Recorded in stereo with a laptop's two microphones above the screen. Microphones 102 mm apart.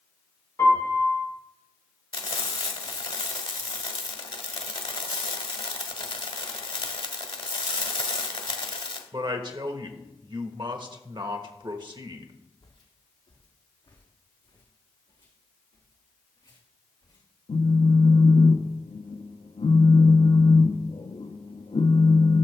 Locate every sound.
0.6 s a piano: 30° left (ahead or behind), 3.5 m
2.1 s frying: 65° left (ahead or behind), 1.3 m
9.1 s a woman speaking: 50° right (ahead or behind), 1.2 m
12.6 s footsteps: 60° left (ahead or behind), 1.7 m; by 17.2 s 50° left (ahead or behind), 5 m
17.5 s a phone buzzing: 80° left, 0.7 m